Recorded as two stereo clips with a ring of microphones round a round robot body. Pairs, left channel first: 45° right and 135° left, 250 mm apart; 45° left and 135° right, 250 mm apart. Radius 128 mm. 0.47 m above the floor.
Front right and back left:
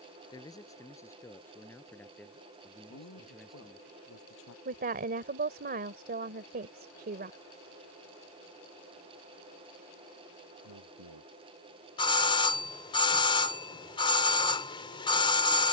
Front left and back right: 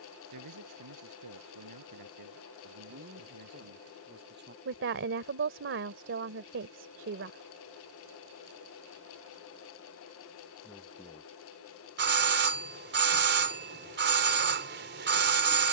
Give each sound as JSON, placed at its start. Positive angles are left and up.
{"t": 0.3, "sound": "a man speaking", "azimuth_deg": -120}
{"t": 2.9, "sound": "a man speaking", "azimuth_deg": -85}
{"t": 4.7, "sound": "a woman speaking", "azimuth_deg": -175}
{"t": 10.6, "sound": "a man speaking", "azimuth_deg": 125}
{"t": 12.0, "sound": "a doorbell", "azimuth_deg": -110}